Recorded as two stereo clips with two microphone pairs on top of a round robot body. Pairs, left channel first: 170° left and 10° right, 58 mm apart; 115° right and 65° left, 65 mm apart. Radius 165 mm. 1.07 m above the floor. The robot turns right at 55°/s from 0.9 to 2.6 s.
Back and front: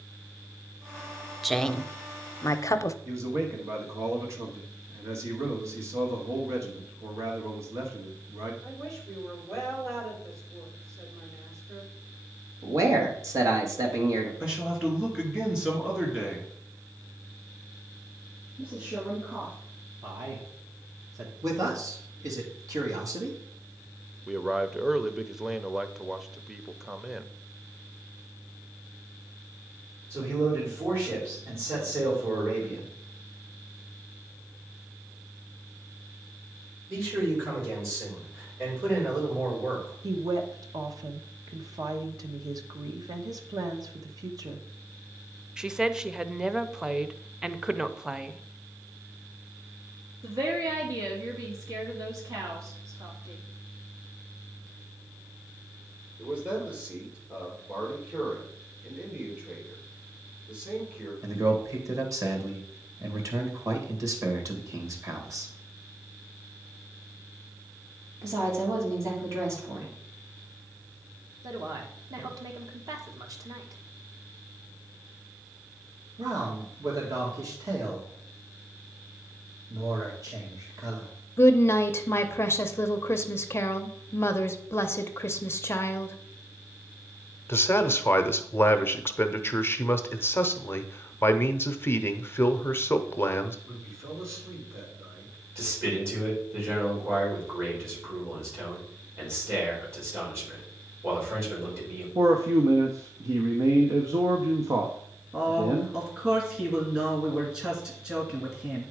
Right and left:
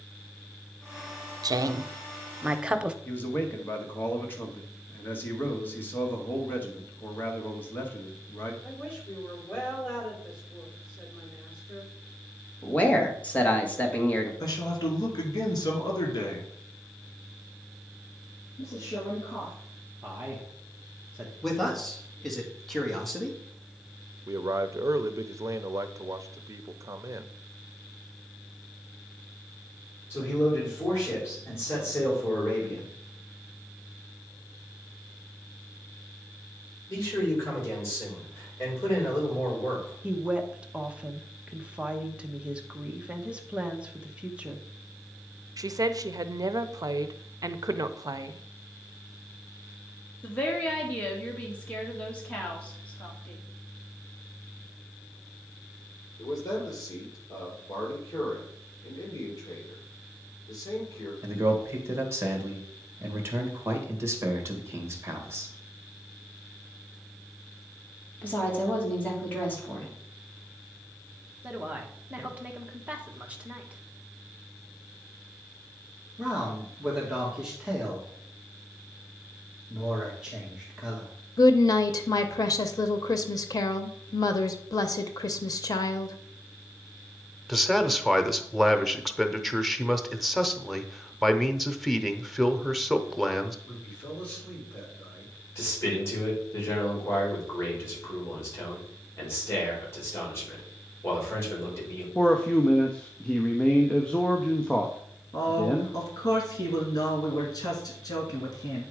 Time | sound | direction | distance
1.4 | a woman speaking | 80° left | 0.7 m
3.0 | a man speaking | 50° right | 1.5 m
8.6 | a woman speaking | 50° right | 5 m
12.6 | a man speaking | 40° right | 1.4 m
14.4 | a man speaking | 85° right | 2.5 m
18.6 | a woman speaking | 80° right | 3.5 m
20.0 | a man speaking | 5° right | 1.4 m
21.4 | a man speaking | 25° right | 2 m
24.3 | a man speaking | 70° left | 0.7 m
30.1 | a man speaking | 60° right | 3.5 m
36.9 | a man speaking | 55° right | 5 m
40.0 | a woman speaking | 5° right | 1.0 m
45.6 | a woman speaking | 70° left | 0.7 m
50.2 | a woman speaking | 40° right | 2 m
56.2 | a man speaking | 80° right | 4 m
61.2 | a man speaking | 15° left | 1.9 m
68.2 | a woman speaking | 50° right | 2.5 m
71.4 | a woman speaking | straight ahead | 1.5 m
76.2 | a man speaking | 10° right | 2.5 m
81.4 | a woman speaking | 140° right | 0.6 m
87.5 | a man speaking | 160° left | 0.8 m
93.7 | a man speaking | 45° right | 3.5 m
95.5 | a man speaking | 60° right | 4 m
102.2 | a man speaking | 35° right | 0.9 m
105.3 | a man speaking | 85° right | 2.5 m